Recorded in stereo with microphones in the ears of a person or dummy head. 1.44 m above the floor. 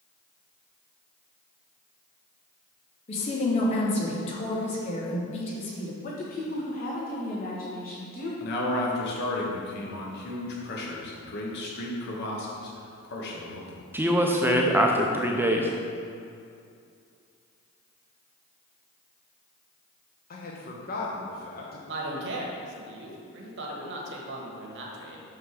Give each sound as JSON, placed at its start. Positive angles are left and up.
{"t": 3.1, "sound": "a woman speaking", "side_deg": 40, "distance_m": 1.8}
{"t": 6.0, "sound": "a woman speaking", "side_deg": 50, "distance_m": 1.7}
{"t": 8.4, "sound": "a man speaking", "side_deg": 60, "distance_m": 1.6}
{"t": 13.9, "sound": "a woman speaking", "side_deg": -10, "distance_m": 0.5}
{"t": 20.3, "sound": "a man speaking", "side_deg": 50, "distance_m": 1.3}
{"t": 21.9, "sound": "a man speaking", "side_deg": -70, "distance_m": 1.4}